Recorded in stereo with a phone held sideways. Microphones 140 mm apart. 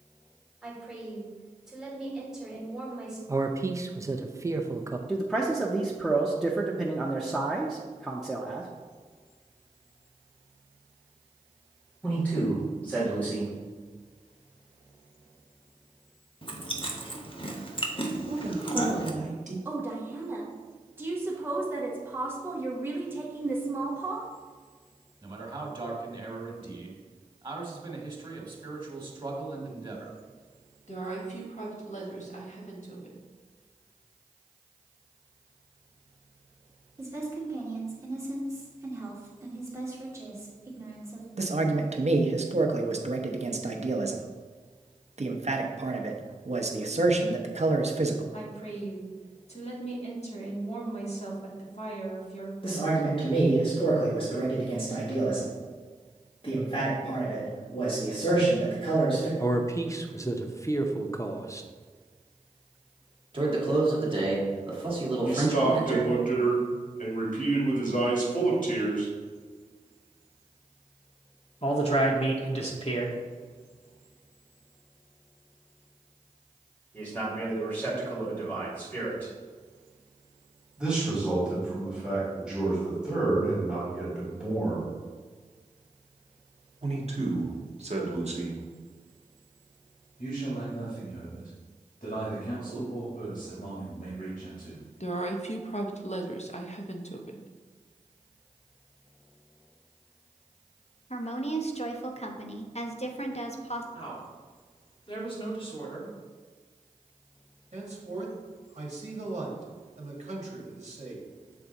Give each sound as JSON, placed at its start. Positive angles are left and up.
{"t": 0.6, "sound": "a woman speaking", "side_deg": -5, "distance_m": 2.5}
{"t": 3.3, "sound": "a man speaking", "side_deg": -20, "distance_m": 0.5}
{"t": 5.1, "sound": "a man speaking", "side_deg": 0, "distance_m": 0.5}
{"t": 12.0, "sound": "a man speaking", "side_deg": 10, "distance_m": 2.0}
{"t": 16.4, "sound": "chewing", "side_deg": 40, "distance_m": 0.7}
{"t": 18.3, "sound": "a woman speaking", "side_deg": -60, "distance_m": 1.6}
{"t": 19.6, "sound": "a woman speaking", "side_deg": -15, "distance_m": 1.3}
{"t": 25.2, "sound": "a man speaking", "side_deg": -35, "distance_m": 1.1}
{"t": 30.9, "sound": "a woman speaking", "side_deg": 60, "distance_m": 1.6}
{"t": 37.0, "sound": "a woman speaking", "side_deg": -20, "distance_m": 1.9}
{"t": 41.4, "sound": "a man speaking", "side_deg": -55, "distance_m": 0.7}
{"t": 48.3, "sound": "a woman speaking", "side_deg": 50, "distance_m": 1.7}
{"t": 52.6, "sound": "a man speaking", "side_deg": 40, "distance_m": 1.7}
{"t": 59.4, "sound": "a man speaking", "side_deg": 20, "distance_m": 0.6}
{"t": 63.3, "sound": "a man speaking", "side_deg": -40, "distance_m": 1.6}
{"t": 65.2, "sound": "a man speaking", "side_deg": 70, "distance_m": 2.0}
{"t": 71.6, "sound": "a man speaking", "side_deg": 50, "distance_m": 0.7}
{"t": 76.9, "sound": "a man speaking", "side_deg": 15, "distance_m": 2.5}
{"t": 80.8, "sound": "a man speaking", "side_deg": -5, "distance_m": 2.5}
{"t": 86.8, "sound": "a man speaking", "side_deg": -50, "distance_m": 1.3}
{"t": 90.2, "sound": "a man speaking", "side_deg": 70, "distance_m": 1.7}
{"t": 95.0, "sound": "a woman speaking", "side_deg": 55, "distance_m": 0.6}
{"t": 101.1, "sound": "a woman speaking", "side_deg": 50, "distance_m": 0.7}
{"t": 104.0, "sound": "a woman speaking", "side_deg": 40, "distance_m": 1.9}
{"t": 107.7, "sound": "a man speaking", "side_deg": -50, "distance_m": 1.5}